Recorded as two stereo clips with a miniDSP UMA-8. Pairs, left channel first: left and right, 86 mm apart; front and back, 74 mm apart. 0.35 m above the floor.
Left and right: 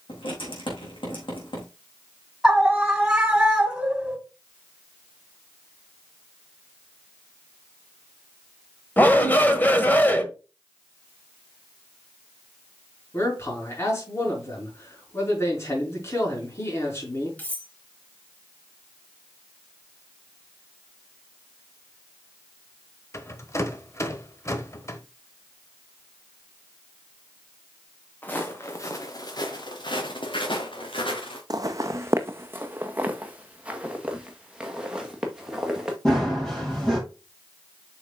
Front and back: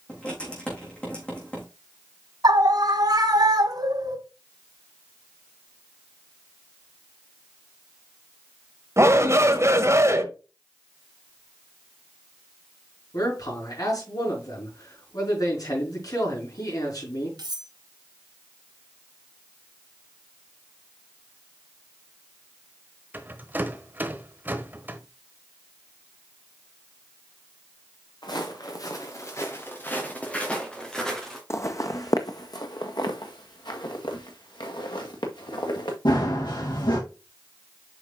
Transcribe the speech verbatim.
Whereupon I asked one of them whether they intended to kill him. He answered me,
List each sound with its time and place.
0.1 s writing: 75° left, 4 m
2.4 s a scream: 170° right, 1.9 m
9.0 s a shout: 150° left, 1.4 m
13.1 s a man speaking: 35° left, 5.5 m
17.4 s cutlery clinking: 160° left, 2.5 m
23.1 s a rattle: 130° left, 1.0 m
28.2 s footsteps: 20° left, 2 m; by 31.4 s 90° left, 3.5 m
31.5 s footsteps: 50° right, 0.8 m; by 36.0 s 5° right, 3 m
36.0 s running footsteps: 5° left, 4.5 m